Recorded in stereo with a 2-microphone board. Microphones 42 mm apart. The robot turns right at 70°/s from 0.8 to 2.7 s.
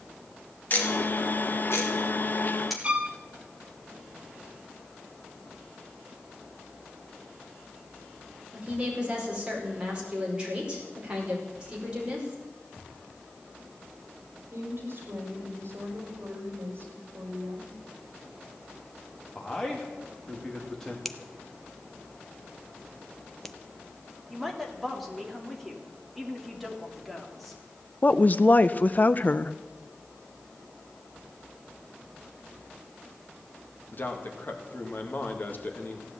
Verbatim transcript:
He may possess a certain masculine trait, a kind of secretiveness. Aim to sway the disordered word list before you act. Five? Repeated the tin. You might let Bartleby come with you, even if you don't want the girls. What was life without her? Doubt that crept through my mind as to any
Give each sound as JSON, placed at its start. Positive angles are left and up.
{"t": 0.7, "sound": "ticking", "side_deg": 45, "distance_m": 2.5}
{"t": 2.8, "sound": "a violin", "side_deg": -30, "distance_m": 1.1}
{"t": 8.5, "sound": "a woman speaking", "side_deg": -25, "distance_m": 5.0}
{"t": 14.5, "sound": "a woman speaking", "side_deg": -55, "distance_m": 5.5}
{"t": 19.4, "sound": "a man speaking", "side_deg": 10, "distance_m": 2.5}
{"t": 21.1, "sound": "a finger snap", "side_deg": 5, "distance_m": 0.8}
{"t": 24.3, "sound": "a woman speaking", "side_deg": 0, "distance_m": 2.5}
{"t": 28.0, "sound": "a woman speaking", "side_deg": 40, "distance_m": 0.6}
{"t": 33.9, "sound": "a man speaking", "side_deg": 45, "distance_m": 2.0}